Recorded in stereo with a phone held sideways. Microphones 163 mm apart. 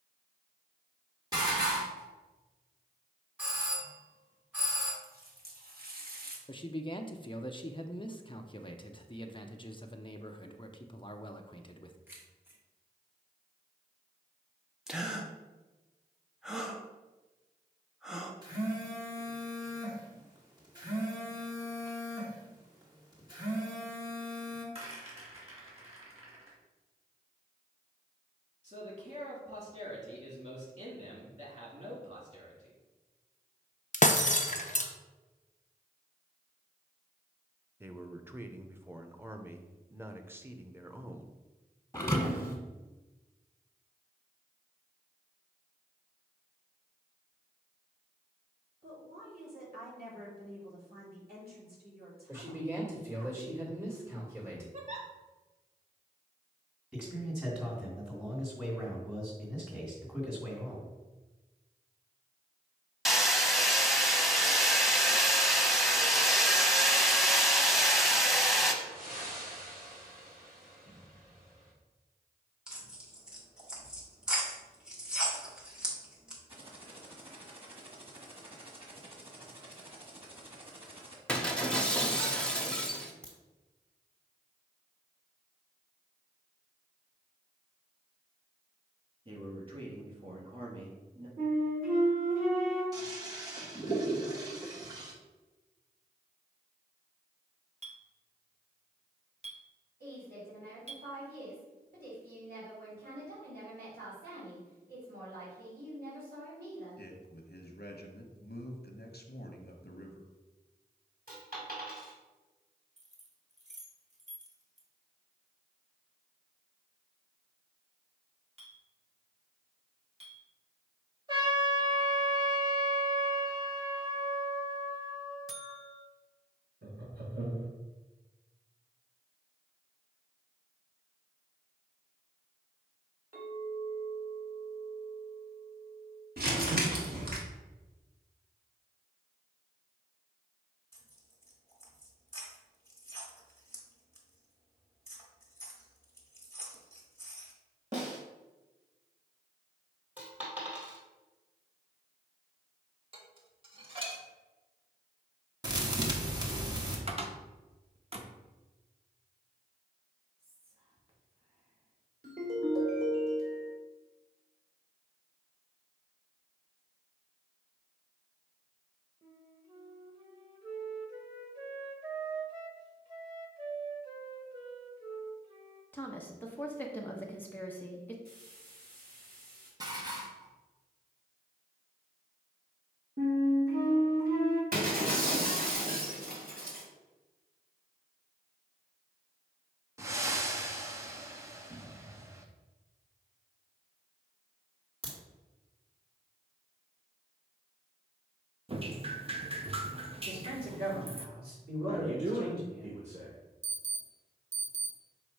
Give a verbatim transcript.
For she began to feel that she had miscalculated the advantages of a neighborhood where people are well acquainted with. So the care of posterity is most in them that have no posterity. They were retreating before an army not exceeding their own. But why is it I never have been able to find the entrance to your tunnel? For she began to feel that she had miscalculated. Experience had taught them that the longest way round was, in this case, the quickest way home. They were retreating before an army. He's lived in America five years, but if you never were in Canada and never met our Sammy, it's more likely you never saw him neither. It, with his regiment, moved the next morning up the river. Thomas, the fourth victim of the conspiracy, is... This fancy government house. What are you doing? He would say.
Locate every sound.
1.3 s dishes clattering: 25° right (ahead or behind), 2.0 m
3.4 s a doorbell: 10° right (ahead or behind), 2.5 m
5.0 s a running tap: 65° right (ahead or behind), 1.0 m
6.5 s a man speaking: 30° left (ahead or behind), 0.5 m
12.1 s keys jangling: 15° right (ahead or behind), 1.1 m
14.9 s a gasp: 5° right (ahead or behind), 0.7 m
18.4 s a phone buzzing: 25° right (ahead or behind), 1.9 m
24.8 s a rattle: 40° right (ahead or behind), 1.9 m
28.6 s a man speaking: 40° right (ahead or behind), 3 m
33.9 s breaking glass: 50° left (ahead or behind), 0.6 m
37.8 s a man speaking: 15° right (ahead or behind), 0.6 m
41.9 s a thud: 20° left (ahead or behind), 1.2 m
48.8 s a woman speaking: 70° right (ahead or behind), 3 m
52.3 s a man speaking: 15° right (ahead or behind), 2 m
54.7 s a giggle: 45° right (ahead or behind), 1.2 m
56.9 s a man speaking: 10° right (ahead or behind), 2.5 m
63.0 s hammering: centre (ahead or behind), 0.7 m
68.8 s breathing: 60° right (ahead or behind), 1.8 m
72.7 s tearing paper: 5° right (ahead or behind), 1.5 m
76.5 s typing on a keyboard: 35° right (ahead or behind), 1.5 m
81.3 s breaking glass: 5° left (ahead or behind), 0.8 m
83.2 s a crack: 15° right (ahead or behind), 2.5 m
89.2 s a man speaking: 35° right (ahead or behind), 2.5 m
91.4 s a flute: 65° right (ahead or behind), 3 m
92.9 s a toilet flushing: 25° right (ahead or behind), 1.4 m
97.8 s a clink: 45° right (ahead or behind), 0.6 m
100.0 s a woman speaking: 85° right, 3 m
107.0 s a man speaking: 75° left (ahead or behind), 0.9 m
111.3 s a dropped coin: 65° right (ahead or behind), 2 m
113.0 s keys jangling: 45° right (ahead or behind), 1.2 m
118.6 s a clink: 40° right (ahead or behind), 1.3 m
121.3 s a trumpet: 35° right (ahead or behind), 2.5 m
125.5 s a buzzer: centre (ahead or behind), 0.6 m
126.8 s laughter: 80° right, 1.3 m
133.3 s a clink: 60° right (ahead or behind), 3 m
136.4 s crumpling: 70° right (ahead or behind), 1.4 m
140.9 s tearing paper: 15° left (ahead or behind), 1.7 m
147.9 s a snare drum: 45° right (ahead or behind), 1.6 m
150.2 s a dropped coin: 10° right (ahead or behind), 2 m
153.1 s dishes clattering: 35° right (ahead or behind), 1.4 m
155.6 s a thud: 25° right (ahead or behind), 1.0 m
157.1 s a cupboard door: 40° right (ahead or behind), 0.6 m
160.4 s whispering: 35° right (ahead or behind), 1.9 m
162.2 s a ringtone: 70° right (ahead or behind), 2.5 m
169.2 s a flute: 25° right (ahead or behind), 0.9 m
175.9 s a woman speaking: 10° left (ahead or behind), 1.0 m
178.2 s frying: 80° right, 3 m
179.8 s dishes clattering: 25° right (ahead or behind), 1.0 m
183.2 s a flute: 75° right (ahead or behind), 1.4 m
184.7 s breaking glass: 65° right (ahead or behind), 2.5 m
190.0 s breathing: 15° right (ahead or behind), 0.6 m
195.0 s a crack: 35° right (ahead or behind), 1.9 m
198.7 s dripping: 35° right (ahead or behind), 0.6 m
200.3 s a man speaking: 70° right (ahead or behind), 3 m
201.9 s a man speaking: 45° right (ahead or behind), 1.0 m
203.6 s an alarm: 45° right (ahead or behind), 0.9 m